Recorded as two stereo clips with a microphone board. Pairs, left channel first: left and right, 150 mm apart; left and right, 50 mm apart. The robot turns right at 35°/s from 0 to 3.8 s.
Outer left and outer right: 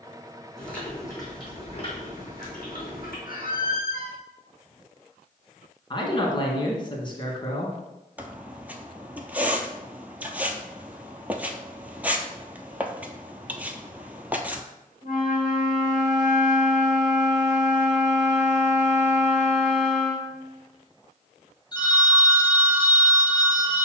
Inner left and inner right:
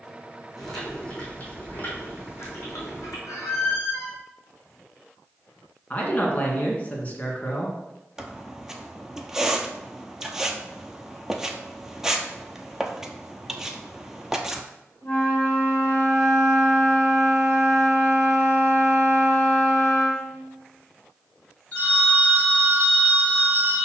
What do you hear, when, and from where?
0.6 s chewing: straight ahead, 2.5 m; by 3.2 s 95° left, 2.5 m
3.3 s a squeak: 75° left (ahead or behind), 2.5 m; by 4.2 s 60° left (ahead or behind), 2.5 m
5.9 s a man speaking: 30° left (ahead or behind), 1.7 m
8.2 s a squeak: 10° right (ahead or behind), 0.7 m
15.0 s a flute: 60° left (ahead or behind), 2.5 m
21.7 s a phone ringing: 30° left (ahead or behind), 2.5 m